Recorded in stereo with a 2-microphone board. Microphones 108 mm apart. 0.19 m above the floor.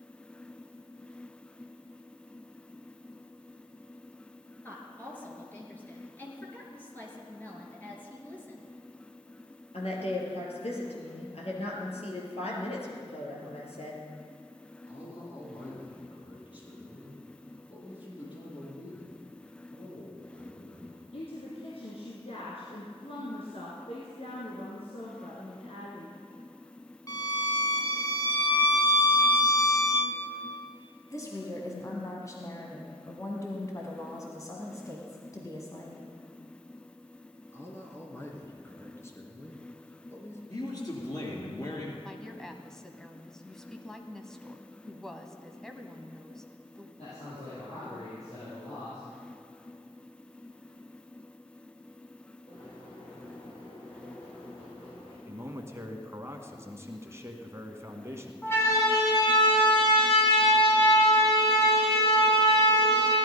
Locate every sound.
4.6 s a woman speaking: 15° left (ahead or behind), 3 m
9.7 s a woman speaking: 70° left (ahead or behind), 3.5 m
14.9 s a man speaking: 50° left (ahead or behind), 6 m
21.1 s a woman speaking: 65° left (ahead or behind), 2 m
27.1 s a violin: 35° left (ahead or behind), 1.3 m
31.1 s a woman speaking: 30° left (ahead or behind), 1.7 m
37.5 s a man speaking: 20° left (ahead or behind), 2.5 m
40.5 s a man speaking: 40° left (ahead or behind), 3 m
42.0 s a woman speaking: 5° left (ahead or behind), 1.0 m
47.0 s a man speaking: 70° left (ahead or behind), 6 m
52.5 s boiling: 60° left (ahead or behind), 6.5 m
55.3 s a man speaking: 25° right (ahead or behind), 1.4 m
58.4 s a siren: 20° left (ahead or behind), 2 m; by 63.1 s 70° left (ahead or behind), 7 m